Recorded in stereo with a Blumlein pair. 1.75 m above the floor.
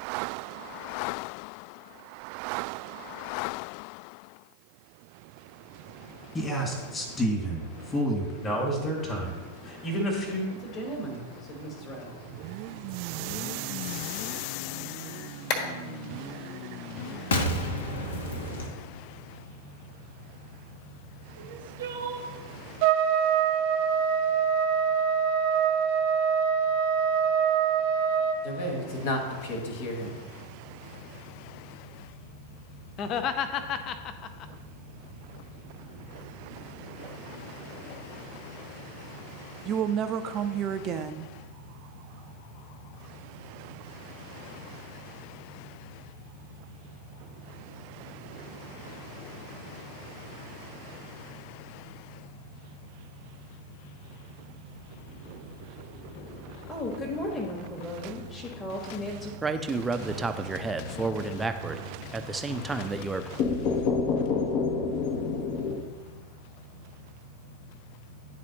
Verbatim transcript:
He asked Stephen, fully. Now is their time. Even if you... The gentleman, said Missus Rattle. The Rev did not appear to hear him. You will never come here again. Oh, good morning, Uncle William, she called and answered. Try to rub the top of your head forward and backward at the same time that you are...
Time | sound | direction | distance
6.3 | a man speaking | 15° left | 1.8 m
8.4 | a man speaking | 15° left | 1.4 m
10.5 | a man speaking | 30° left | 1.4 m
15.5 | a clap | 45° left | 1.3 m
17.3 | an explosion | 65° left | 1.1 m
21.4 | crying | 60° right | 0.9 m
22.8 | a trumpet | 50° right | 0.5 m
28.4 | a man speaking | 55° left | 1.5 m
33.0 | laughter | 35° left | 0.6 m
39.6 | a woman speaking | 30° right | 0.5 m
56.7 | a woman speaking | 10° left | 1.2 m
59.4 | a man speaking | 15° right | 0.6 m
63.4 | knocking | 40° left | 0.9 m